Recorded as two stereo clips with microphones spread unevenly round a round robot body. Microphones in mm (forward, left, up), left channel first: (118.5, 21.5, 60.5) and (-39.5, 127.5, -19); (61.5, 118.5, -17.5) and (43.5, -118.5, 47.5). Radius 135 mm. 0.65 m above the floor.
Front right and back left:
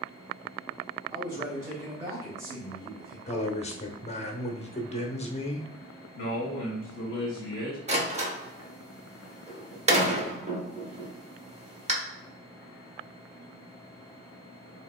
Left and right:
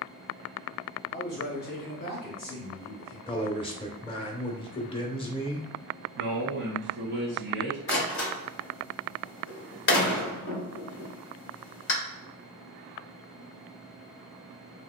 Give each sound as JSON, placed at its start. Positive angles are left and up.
{"t": 1.1, "sound": "a man speaking", "azimuth_deg": 95, "distance_m": 1.5}
{"t": 3.3, "sound": "a man speaking", "azimuth_deg": 35, "distance_m": 0.9}
{"t": 6.2, "sound": "a man speaking", "azimuth_deg": -75, "distance_m": 1.2}
{"t": 7.9, "sound": "a door slam", "azimuth_deg": 110, "distance_m": 1.5}